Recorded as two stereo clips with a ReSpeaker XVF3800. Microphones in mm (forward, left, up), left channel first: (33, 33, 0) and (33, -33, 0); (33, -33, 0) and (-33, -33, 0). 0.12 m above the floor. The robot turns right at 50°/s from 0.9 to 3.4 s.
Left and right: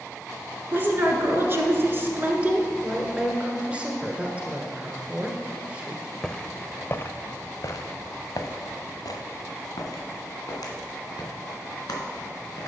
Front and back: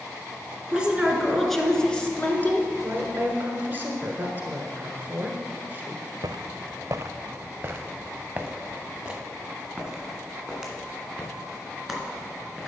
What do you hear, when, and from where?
0.7 s a woman speaking: 115° right, 1.4 m; by 2.7 s 25° right, 1.4 m
2.8 s a woman speaking: 175° right, 1.2 m; by 6.1 s 150° right, 1.2 m
6.2 s footsteps: 170° left, 0.8 m; by 12.7 s 90° left, 4.5 m